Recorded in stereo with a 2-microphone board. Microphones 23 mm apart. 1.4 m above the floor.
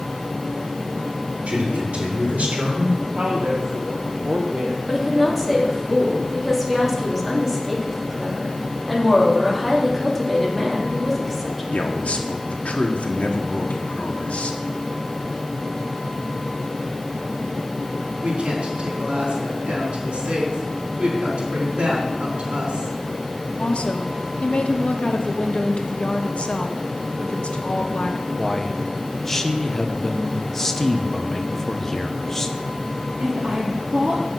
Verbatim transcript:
Should it continue this term? I'll therefore, or when. But it could not say a fool, because Sviazhsky was unmistakably clever, and moreover a highly cultivated man who was accepted. He always spoke the truth and never broke a promise. We can't take Alaska down to the States. We've got to bring them up to us. Also, he made him look out of the window into the yard itself, with its tall black... Why, she had been steamboating for years. And I brought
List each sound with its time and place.
1.5 s a man speaking: 75° right (ahead or behind), 4 m
3.2 s a man speaking: 85° right, 1.1 m
4.9 s a woman speaking: 10° right (ahead or behind), 2.5 m
11.7 s a man speaking: 65° left (ahead or behind), 1.2 m
18.2 s a woman speaking: 55° right (ahead or behind), 3.5 m
23.6 s a woman speaking: 55° left (ahead or behind), 1.1 m
28.4 s a man speaking: 20° left (ahead or behind), 1.0 m
33.2 s a woman speaking: 70° right (ahead or behind), 1.2 m